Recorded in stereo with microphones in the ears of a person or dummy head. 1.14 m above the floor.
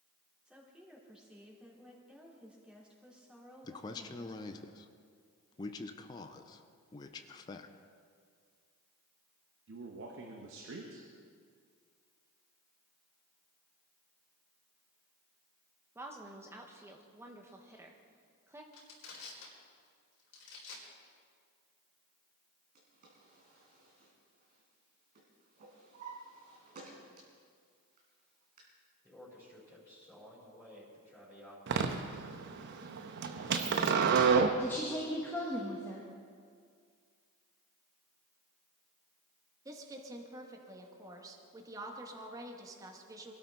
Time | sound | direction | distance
0.5 | a woman speaking | centre (ahead or behind) | 4 m
3.6 | a man speaking | 25° left (ahead or behind) | 0.7 m
9.7 | a man speaking | 65° right (ahead or behind) | 1.6 m
15.9 | a woman speaking | 15° right (ahead or behind) | 1.4 m
18.7 | crushing | 85° left | 4.5 m
22.8 | a drawer | 50° right (ahead or behind) | 3 m
29.0 | a man speaking | 10° left (ahead or behind) | 4.5 m
31.7 | a door slam | 65° right (ahead or behind) | 0.9 m
34.6 | a woman speaking | 10° left (ahead or behind) | 1.5 m
39.6 | a woman speaking | 15° right (ahead or behind) | 2 m